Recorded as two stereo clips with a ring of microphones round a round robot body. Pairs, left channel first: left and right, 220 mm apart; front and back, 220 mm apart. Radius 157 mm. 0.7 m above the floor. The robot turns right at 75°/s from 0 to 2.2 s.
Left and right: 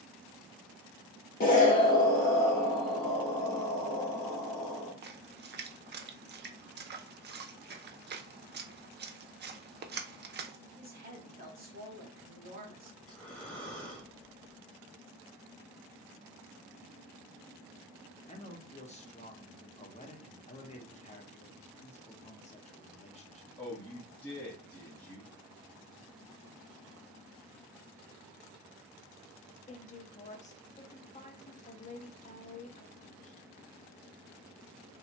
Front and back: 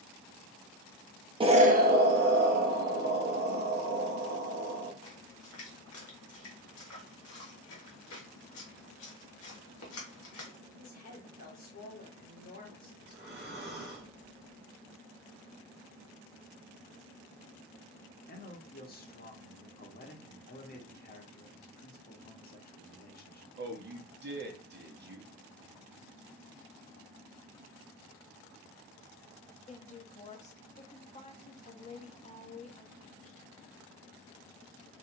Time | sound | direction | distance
1.4 | an explosion | 120° left | 0.8 m
5.0 | a splash | 45° right | 0.6 m
10.8 | a woman speaking | 50° right | 1.7 m
13.0 | breathing | 160° left | 1.5 m
18.3 | a man speaking | 35° left | 1.1 m
23.6 | a man speaking | 170° left | 0.8 m
29.7 | a woman speaking | 45° left | 0.8 m